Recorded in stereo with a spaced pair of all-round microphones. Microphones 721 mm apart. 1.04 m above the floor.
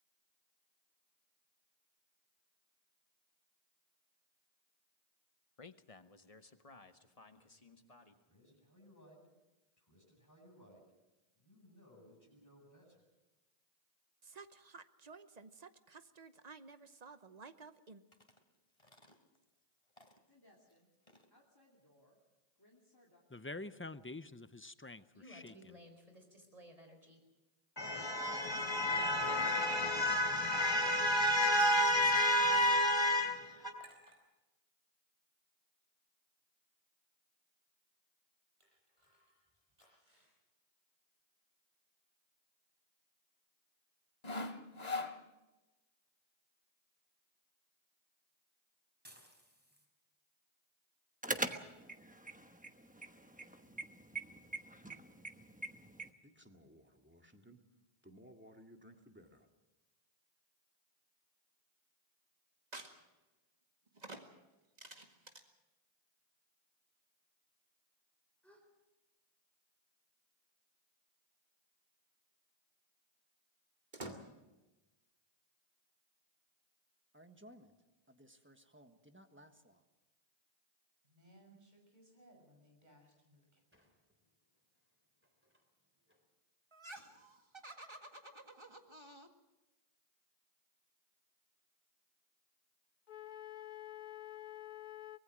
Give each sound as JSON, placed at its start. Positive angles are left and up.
{"t": 5.6, "sound": "a man speaking", "side_deg": 45, "distance_m": 0.9}
{"t": 8.3, "sound": "a man speaking", "side_deg": 25, "distance_m": 8.0}
{"t": 14.2, "sound": "a woman speaking", "side_deg": -60, "distance_m": 1.1}
{"t": 18.1, "sound": "chewing", "side_deg": 45, "distance_m": 2.0}
{"t": 20.3, "sound": "a woman speaking", "side_deg": 30, "distance_m": 3.0}
{"t": 23.3, "sound": "a man speaking", "side_deg": 20, "distance_m": 0.6}
{"t": 25.1, "sound": "a woman speaking", "side_deg": -55, "distance_m": 4.5}
{"t": 27.8, "sound": "a car horn", "side_deg": 35, "distance_m": 3.0}
{"t": 33.8, "sound": "a clink", "side_deg": -60, "distance_m": 4.0}
{"t": 38.6, "sound": "crushing", "side_deg": -40, "distance_m": 9.5}
{"t": 39.9, "sound": "tearing paper", "side_deg": -85, "distance_m": 9.5}
{"t": 44.2, "sound": "sawing", "side_deg": 60, "distance_m": 1.6}
{"t": 49.0, "sound": "dishes clattering", "side_deg": -15, "distance_m": 4.0}
{"t": 51.2, "sound": "an alarm", "side_deg": -10, "distance_m": 1.1}
{"t": 56.2, "sound": "a man speaking", "side_deg": -15, "distance_m": 2.0}
{"t": 62.7, "sound": "a crack", "side_deg": -65, "distance_m": 2.0}
{"t": 68.4, "sound": "a gasp", "side_deg": 0, "distance_m": 4.0}
{"t": 73.9, "sound": "a door slam", "side_deg": -80, "distance_m": 2.5}
{"t": 77.1, "sound": "a man speaking", "side_deg": -15, "distance_m": 1.5}
{"t": 81.0, "sound": "a woman speaking", "side_deg": -85, "distance_m": 6.5}
{"t": 83.7, "sound": "a sliding door", "side_deg": -15, "distance_m": 4.0}
{"t": 86.7, "sound": "laughter", "side_deg": -35, "distance_m": 2.0}
{"t": 93.1, "sound": "a flute", "side_deg": 70, "distance_m": 0.8}